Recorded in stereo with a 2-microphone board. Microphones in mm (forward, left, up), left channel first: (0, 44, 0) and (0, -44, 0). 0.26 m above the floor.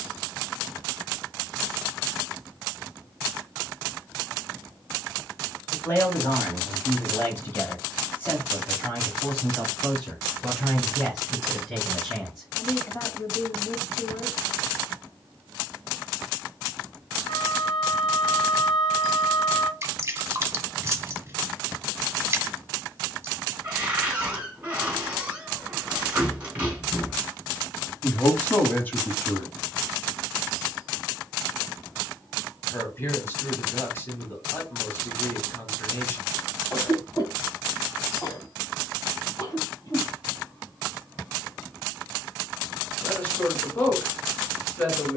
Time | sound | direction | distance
5.7 | a man speaking | 25° left (ahead or behind) | 1.9 m
12.6 | a woman speaking | 30° left (ahead or behind) | 1.1 m
17.3 | a flute | 65° left (ahead or behind) | 1.1 m
19.8 | dripping | 35° right (ahead or behind) | 0.8 m
23.6 | a cupboard door | 20° right (ahead or behind) | 3 m
28.0 | a man speaking | 20° left (ahead or behind) | 1.2 m
32.6 | a man speaking | 30° left (ahead or behind) | 1.3 m
36.7 | a cough | 40° left (ahead or behind) | 1.5 m
43.0 | a woman speaking | 20° left (ahead or behind) | 1.9 m